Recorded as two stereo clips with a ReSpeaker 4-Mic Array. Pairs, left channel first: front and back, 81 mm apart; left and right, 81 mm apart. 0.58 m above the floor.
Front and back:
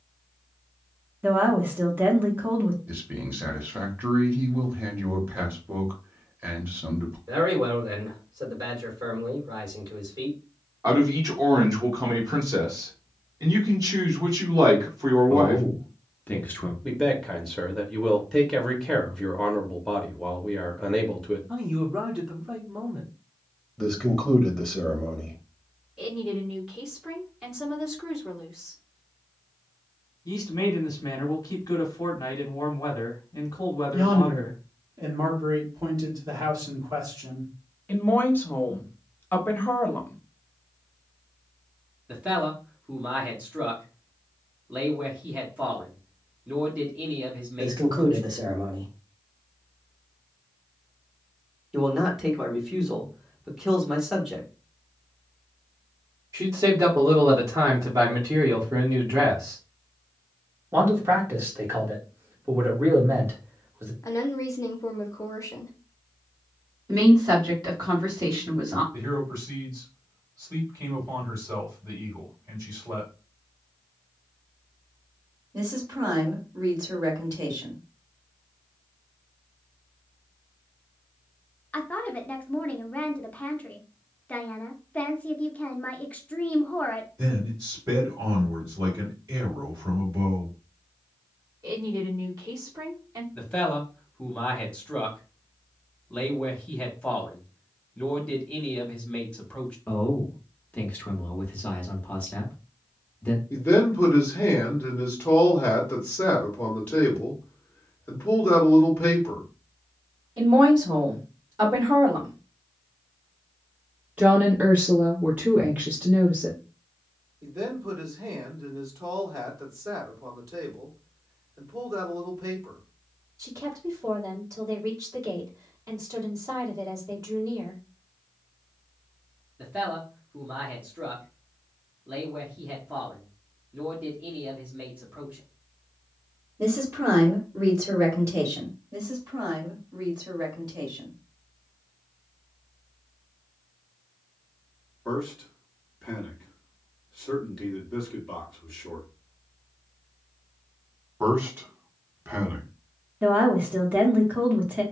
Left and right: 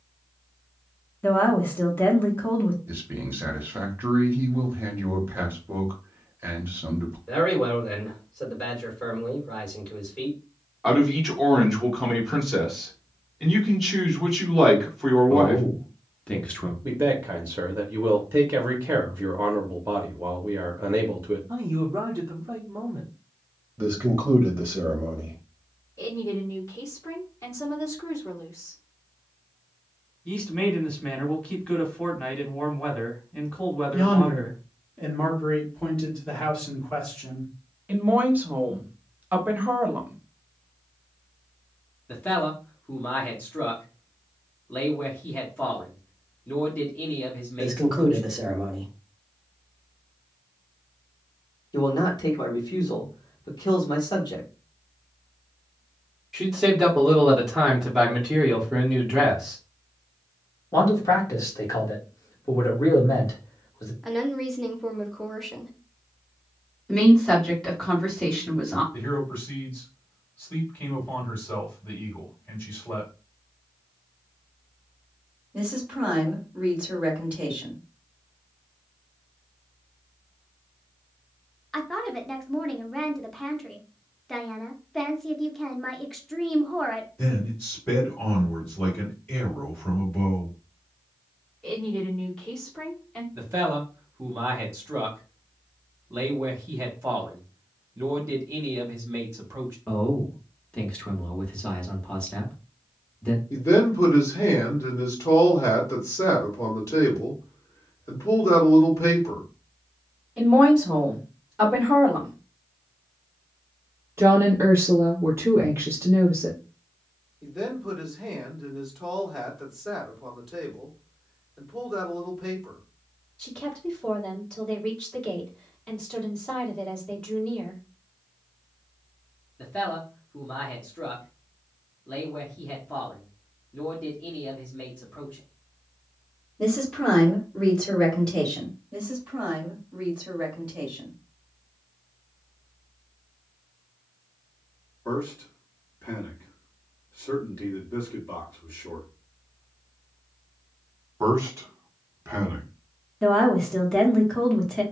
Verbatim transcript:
Though I was still deadly cold with This being satisfactory, he will hand you a passbook and some deposits. Very well, then, said the Badger firmly, rising to his feet. Out of each orange will come a princess, and you can choose which you like for your wife. Oh, Dinkstrom, we beg, kind sir, that you will take every care of your honorable body while we are unable to... Oh, you arrived at the right moment. This concluded the ceremony. It needed a new case spring, and some of the screws were loose. Yeast made in this manner will keep good a fortnight in warm weather, in cold weather Yonder, longer. And Marguerite pointed to the house in question. In mine's home, up in Harlem. The fella whom I had struck lay where he had fallen, nor did any of his mates... This concluded the ceremony. He will not take my refusal, but kills my subject. She'd saved up a little at a time to buy material for a new dress. Want of practice, they called it, but what it really meant was an unreasoning form of coercion. The main subject of conversation was on... The hero proceeds, sleep came upon herself, the eagle, and she slept. Missus Prime reads her recantation. I thought of it next morning and ran to the pantry. Diana, fancy if you can my extreme horror at... Then it sped onwards like an arrow from a bow. It needed a new case spring, and... The fella whom I had struck lay where he had fallen, nor did any of his mates approach... Oh, thinks Twemlow with his eyes on Podsnap. Then... He then put his hand in his tall hat that sat upon the table, and pulled out a little paper. In mine's home, up in Harlem. John and Ursula were too anxious to notice it. He then put his hand in his tall hat that sat upon the table, and pulled out a little paper. She kept before them till they reached the gate, and stood inside of it as they drew near. The fella whom I had struck lay where he had fallen, nor did any of his mates approach him. Missus Prime reads her recantation. Missus Prime reads her recantation. First, panic. Certainty that biscuit box was short. First, panic. Though I was still deadly cold with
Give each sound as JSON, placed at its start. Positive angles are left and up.
{"t": 1.2, "sound": "a woman speaking", "azimuth_deg": 135, "distance_m": 0.7}
{"t": 2.9, "sound": "a man speaking", "azimuth_deg": -130, "distance_m": 0.9}
{"t": 7.3, "sound": "a man speaking", "azimuth_deg": 165, "distance_m": 2.0}
{"t": 10.8, "sound": "a man speaking", "azimuth_deg": -175, "distance_m": 1.2}
{"t": 15.3, "sound": "a man speaking", "azimuth_deg": 35, "distance_m": 0.7}
{"t": 16.8, "sound": "a man speaking", "azimuth_deg": -95, "distance_m": 0.6}
{"t": 21.5, "sound": "a man speaking", "azimuth_deg": -110, "distance_m": 1.0}
{"t": 23.8, "sound": "a man speaking", "azimuth_deg": -90, "distance_m": 0.8}
{"t": 26.0, "sound": "a woman speaking", "azimuth_deg": 95, "distance_m": 1.5}
{"t": 30.2, "sound": "a man speaking", "azimuth_deg": 20, "distance_m": 1.1}
{"t": 33.9, "sound": "a man speaking", "azimuth_deg": 165, "distance_m": 1.4}
{"t": 37.9, "sound": "a woman speaking", "azimuth_deg": -40, "distance_m": 0.7}
{"t": 42.1, "sound": "a man speaking", "azimuth_deg": 135, "distance_m": 1.1}
{"t": 47.6, "sound": "a man speaking", "azimuth_deg": -175, "distance_m": 1.5}
{"t": 51.7, "sound": "a man speaking", "azimuth_deg": 95, "distance_m": 1.3}
{"t": 56.3, "sound": "a man speaking", "azimuth_deg": -175, "distance_m": 0.9}
{"t": 60.7, "sound": "a man speaking", "azimuth_deg": 125, "distance_m": 1.2}
{"t": 64.0, "sound": "a woman speaking", "azimuth_deg": 0, "distance_m": 0.7}
{"t": 66.9, "sound": "a woman speaking", "azimuth_deg": 175, "distance_m": 2.0}
{"t": 68.9, "sound": "a man speaking", "azimuth_deg": 155, "distance_m": 2.0}
{"t": 75.5, "sound": "a woman speaking", "azimuth_deg": -160, "distance_m": 1.5}
{"t": 81.7, "sound": "a woman speaking", "azimuth_deg": 5, "distance_m": 0.6}
{"t": 87.2, "sound": "a man speaking", "azimuth_deg": 150, "distance_m": 2.0}
{"t": 91.6, "sound": "a woman speaking", "azimuth_deg": 175, "distance_m": 1.5}
{"t": 93.3, "sound": "a man speaking", "azimuth_deg": -70, "distance_m": 0.8}
{"t": 99.9, "sound": "a man speaking", "azimuth_deg": 35, "distance_m": 0.9}
{"t": 103.5, "sound": "a man speaking", "azimuth_deg": 65, "distance_m": 1.0}
{"t": 110.4, "sound": "a woman speaking", "azimuth_deg": -165, "distance_m": 1.4}
{"t": 114.2, "sound": "a woman speaking", "azimuth_deg": -120, "distance_m": 1.3}
{"t": 117.4, "sound": "a man speaking", "azimuth_deg": -175, "distance_m": 1.7}
{"t": 123.4, "sound": "a woman speaking", "azimuth_deg": 165, "distance_m": 1.4}
{"t": 129.6, "sound": "a man speaking", "azimuth_deg": 140, "distance_m": 1.1}
{"t": 136.6, "sound": "a woman speaking", "azimuth_deg": 165, "distance_m": 1.5}
{"t": 138.9, "sound": "a woman speaking", "azimuth_deg": -160, "distance_m": 1.8}
{"t": 145.1, "sound": "a man speaking", "azimuth_deg": 80, "distance_m": 1.0}
{"t": 151.2, "sound": "a man speaking", "azimuth_deg": -130, "distance_m": 1.1}
{"t": 153.2, "sound": "a woman speaking", "azimuth_deg": 170, "distance_m": 0.9}